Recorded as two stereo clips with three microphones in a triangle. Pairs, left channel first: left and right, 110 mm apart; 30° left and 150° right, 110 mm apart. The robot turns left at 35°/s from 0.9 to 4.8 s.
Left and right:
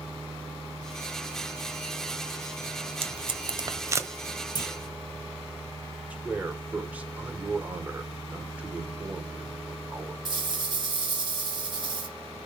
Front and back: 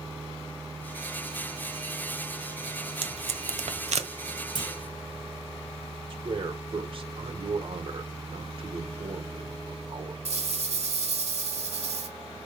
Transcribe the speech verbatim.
Swear first on your honor not to inform me of our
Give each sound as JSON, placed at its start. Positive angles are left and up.
{"t": 3.0, "sound": "tape being pulled", "azimuth_deg": -120, "distance_m": 1.4}
{"t": 4.5, "sound": "a clunk", "azimuth_deg": 55, "distance_m": 1.7}
{"t": 6.1, "sound": "a man speaking", "azimuth_deg": -165, "distance_m": 2.0}
{"t": 10.2, "sound": "a rattle", "azimuth_deg": -135, "distance_m": 3.0}